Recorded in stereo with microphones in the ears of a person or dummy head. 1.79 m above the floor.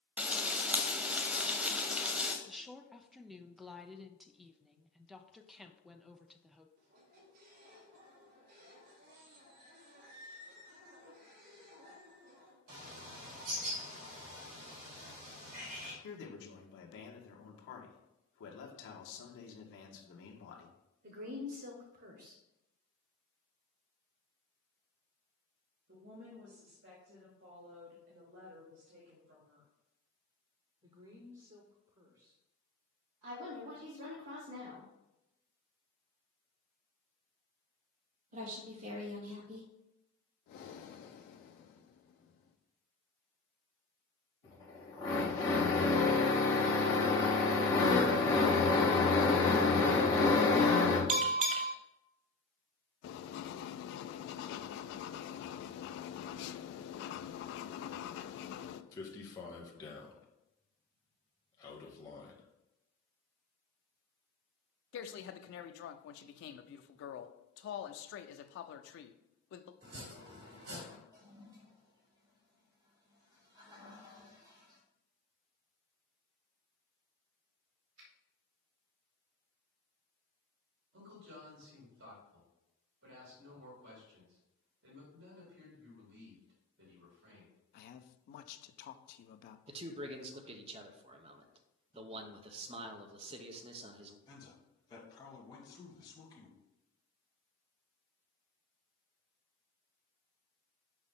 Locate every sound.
0.2 s frying: centre (ahead or behind), 0.7 m
2.5 s a woman speaking: centre (ahead or behind), 0.7 m
6.8 s a squeak: 55° right (ahead or behind), 1.4 m
12.7 s a bird: 55° right (ahead or behind), 3.5 m
16.0 s a man speaking: 70° left (ahead or behind), 1.5 m
21.0 s a woman speaking: 40° right (ahead or behind), 0.8 m
25.9 s a woman speaking: 60° right (ahead or behind), 1.8 m
30.8 s a woman speaking: 20° right (ahead or behind), 0.6 m
33.2 s a woman speaking: 60° right (ahead or behind), 1.4 m
38.3 s a woman speaking: 45° right (ahead or behind), 1.9 m
40.5 s breathing: 45° left (ahead or behind), 0.6 m
44.4 s a drill: 25° left (ahead or behind), 3 m
51.1 s a bell: 40° right (ahead or behind), 0.7 m
53.0 s writing: 70° left (ahead or behind), 0.5 m
58.9 s a man speaking: 20° left (ahead or behind), 1.8 m
64.9 s a man speaking: 65° left (ahead or behind), 0.6 m
69.8 s chopping: 65° right (ahead or behind), 4 m
71.1 s a toilet flushing: 25° right (ahead or behind), 2.5 m
78.0 s a finger snap: 80° right, 1.7 m
80.9 s a man speaking: 75° right (ahead or behind), 3 m
87.7 s a man speaking: 55° left (ahead or behind), 0.7 m
89.7 s a man speaking: 35° right (ahead or behind), 0.9 m
94.3 s a man speaking: 25° left (ahead or behind), 2 m